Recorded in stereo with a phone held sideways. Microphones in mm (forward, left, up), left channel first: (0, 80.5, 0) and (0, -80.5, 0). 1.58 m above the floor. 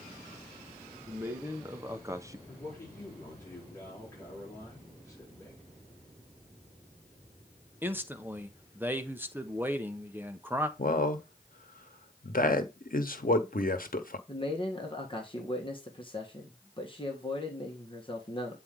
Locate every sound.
1.1 s a man speaking: 15° right (ahead or behind), 1.6 m; by 2.4 s 20° right (ahead or behind), 0.6 m
2.5 s a man speaking: 20° left (ahead or behind), 4 m
7.8 s a man speaking: 10° right (ahead or behind), 0.9 m
10.8 s a man speaking: 60° left (ahead or behind), 1.0 m
14.3 s a man speaking: 30° left (ahead or behind), 1.6 m